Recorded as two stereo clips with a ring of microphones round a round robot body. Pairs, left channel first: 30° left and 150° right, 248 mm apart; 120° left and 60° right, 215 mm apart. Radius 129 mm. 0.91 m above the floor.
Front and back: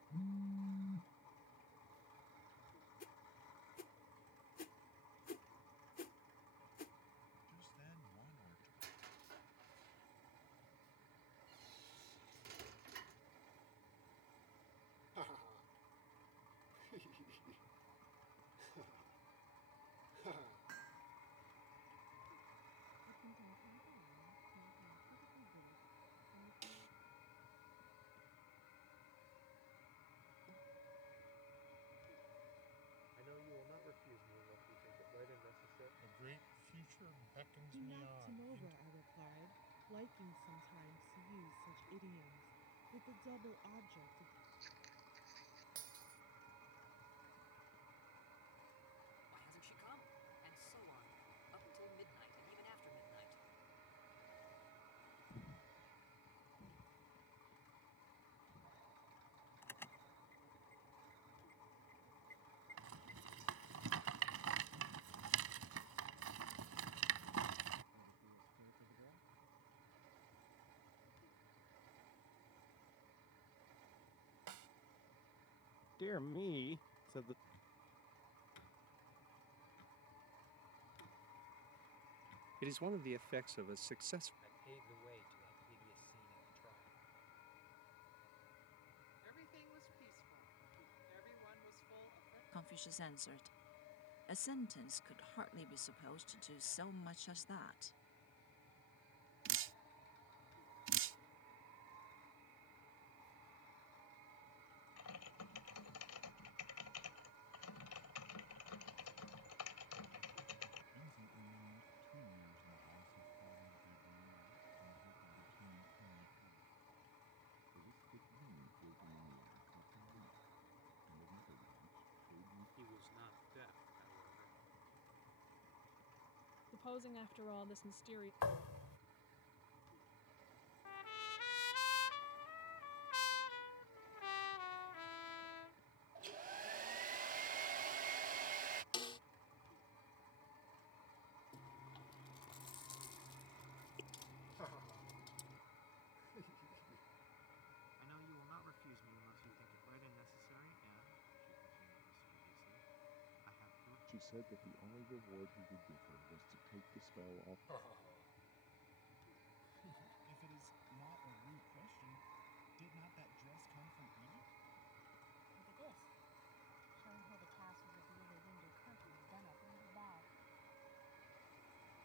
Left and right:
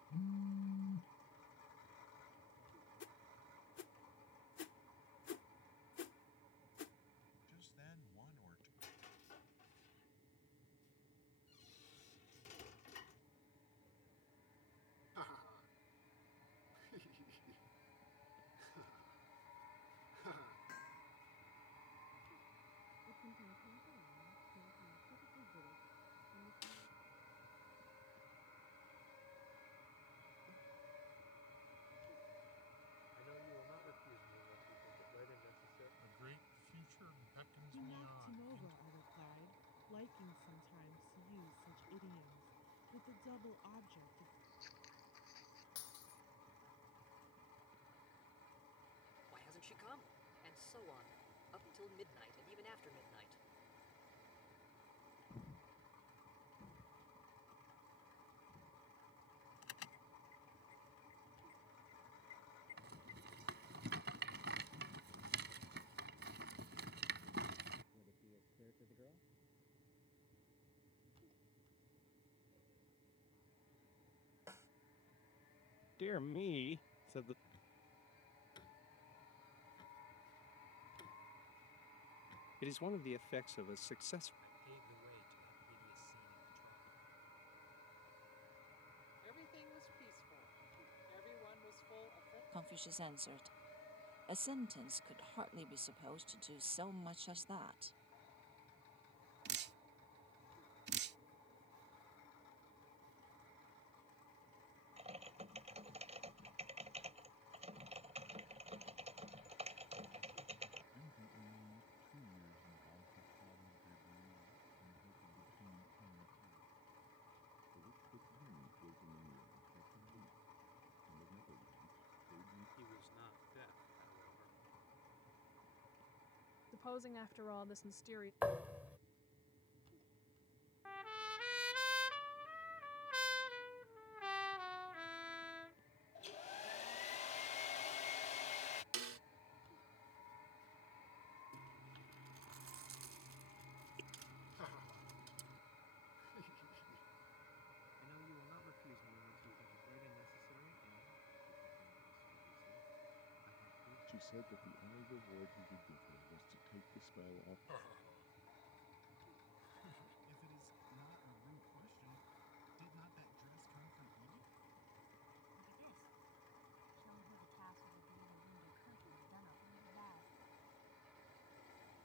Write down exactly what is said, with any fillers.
Just then, one or two. I know you will not refuse me unless you think it right and necessary. A great future beckons me on. Nova, I replied, liking sometimes to use such idioms with the double object of... Why hasn't she come? And so on, up until midnight, and even after midnight. Dear me, said the... It is one of the effects of a successful... I paved the way to that previous scene in the track. Everything was peaceful. Everyone was full of... Confucius answered. A sentence could hardly be supposed to do so much as that. He was not deaf, however. Supposing, after all, this mysterious... I know you will not refuse me once you think it right and necessary, and... She said that the only reward he would give her was to take the spell off. If it is not a rude question, did not that dress come from Eve? Look at this. Showing her the tassels of the little window curtain was done up under the bag.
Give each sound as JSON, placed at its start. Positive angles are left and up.
{"t": 0.1, "sound": "a phone buzzing", "azimuth_deg": 95}
{"t": 3.0, "sound": "a whoosh", "azimuth_deg": 85}
{"t": 7.5, "sound": "a man speaking", "azimuth_deg": 85}
{"t": 8.8, "sound": "a squeak", "azimuth_deg": 170}
{"t": 15.2, "sound": "laughter", "azimuth_deg": -85}
{"t": 20.7, "sound": "hammering", "azimuth_deg": 180}
{"t": 23.1, "sound": "a woman speaking", "azimuth_deg": -130}
{"t": 26.6, "sound": "a snare drum", "azimuth_deg": 145}
{"t": 30.5, "sound": "a guitar", "azimuth_deg": -90}
{"t": 33.2, "sound": "a man speaking", "azimuth_deg": 155}
{"t": 36.0, "sound": "a man speaking", "azimuth_deg": -90}
{"t": 37.7, "sound": "a woman speaking", "azimuth_deg": 160}
{"t": 44.4, "sound": "scissors", "azimuth_deg": 160}
{"t": 45.8, "sound": "breaking glass", "azimuth_deg": 150}
{"t": 49.3, "sound": "a man speaking", "azimuth_deg": 35}
{"t": 55.3, "sound": "breathing", "azimuth_deg": 50}
{"t": 59.6, "sound": "an alarm", "azimuth_deg": 110}
{"t": 62.8, "sound": "a rattle", "azimuth_deg": -115}
{"t": 67.9, "sound": "a man speaking", "azimuth_deg": -145}
{"t": 74.5, "sound": "a snare drum", "azimuth_deg": -140}
{"t": 76.0, "sound": "a man speaking", "azimuth_deg": 90}
{"t": 77.4, "sound": "a cupboard door", "azimuth_deg": 50}
{"t": 82.6, "sound": "a man speaking", "azimuth_deg": 165}
{"t": 84.4, "sound": "a man speaking", "azimuth_deg": -55}
{"t": 89.2, "sound": "a woman speaking", "azimuth_deg": 55}
{"t": 92.5, "sound": "a woman speaking", "azimuth_deg": 0}
{"t": 99.5, "sound": "dripping", "azimuth_deg": -110}
{"t": 105.0, "sound": "typing on a keyboard", "azimuth_deg": 0}
{"t": 110.9, "sound": "a man speaking", "azimuth_deg": -145}
{"t": 117.7, "sound": "a man speaking", "azimuth_deg": -125}
{"t": 122.8, "sound": "a man speaking", "azimuth_deg": 165}
{"t": 126.7, "sound": "a woman speaking", "azimuth_deg": 60}
{"t": 128.4, "sound": "a thud", "azimuth_deg": 25}
{"t": 130.8, "sound": "a trumpet", "azimuth_deg": 25}
{"t": 136.2, "sound": "a hair dryer", "azimuth_deg": 165}
{"t": 138.9, "sound": "a snare drum", "azimuth_deg": -40}
{"t": 141.5, "sound": "chewing", "azimuth_deg": -40}
{"t": 144.6, "sound": "laughter", "azimuth_deg": 110}
{"t": 148.0, "sound": "a man speaking", "azimuth_deg": -115}
{"t": 154.1, "sound": "a man speaking", "azimuth_deg": 135}
{"t": 157.7, "sound": "laughter", "azimuth_deg": 105}
{"t": 160.3, "sound": "a man speaking", "azimuth_deg": -85}
{"t": 165.6, "sound": "a woman speaking", "azimuth_deg": -75}